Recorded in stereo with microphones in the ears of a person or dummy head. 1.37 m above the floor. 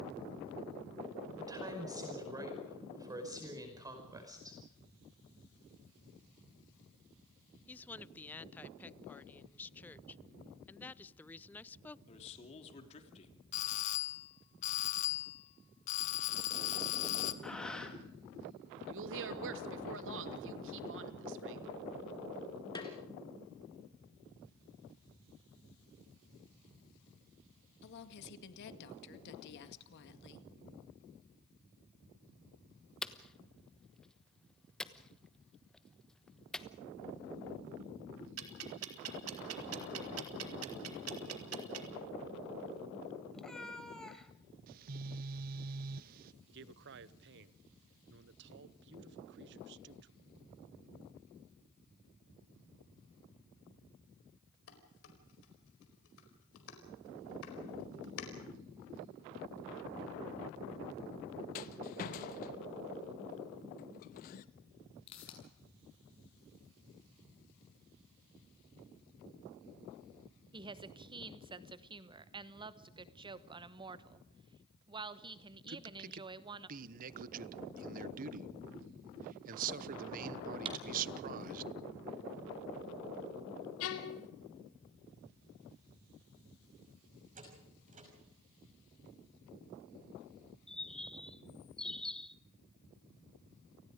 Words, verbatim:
The time seemed ripe for Assyrian conquest. He's one of the anti-Peck party in his church, and that is the reason I spoke. Their souls were drifting. You'll hear worse before long if you keep on at this rate. How long has he been dead, Doctor? Dundee asked quietly. He gave a cry of pain, and when the tall, beautiful creature stooped to him, he has a keen sense of humor and loves a good joke on a mortal, while he can even enjoy one. Be negligent in their duty and suffer the main body to be surprised.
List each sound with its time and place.
1.4 s a woman speaking: 15° right (ahead or behind), 5 m
7.7 s a woman speaking: 10° left (ahead or behind), 0.6 m
12.1 s a man speaking: 35° left (ahead or behind), 3 m
13.5 s a doorbell: 35° left (ahead or behind), 1.8 m
17.4 s breathing: 5° left (ahead or behind), 2 m
18.9 s a woman speaking: 75° right (ahead or behind), 2.5 m
22.8 s a snare drum: 25° left (ahead or behind), 2.5 m
27.8 s a woman speaking: 60° left (ahead or behind), 2 m
33.0 s hammering: centre (ahead or behind), 1.2 m
38.4 s ticking: 85° right, 2.5 m
43.3 s a cat meowing: centre (ahead or behind), 1.8 m
44.7 s a phone buzzing: 50° right (ahead or behind), 0.7 m
46.5 s a man speaking: 65° right (ahead or behind), 0.9 m
54.7 s dishes clattering: 75° left (ahead or behind), 4.5 m
61.5 s a rattle: 45° left (ahead or behind), 0.9 m
65.1 s a pop: 35° left (ahead or behind), 7 m
70.5 s a woman speaking: 25° right (ahead or behind), 1.1 m
75.7 s a man speaking: 50° right (ahead or behind), 1.2 m
80.7 s a clap: 30° right (ahead or behind), 4 m
83.8 s a violin: 75° left (ahead or behind), 2 m
87.3 s a door slam: 35° right (ahead or behind), 6 m
90.7 s a bird: centre (ahead or behind), 1.1 m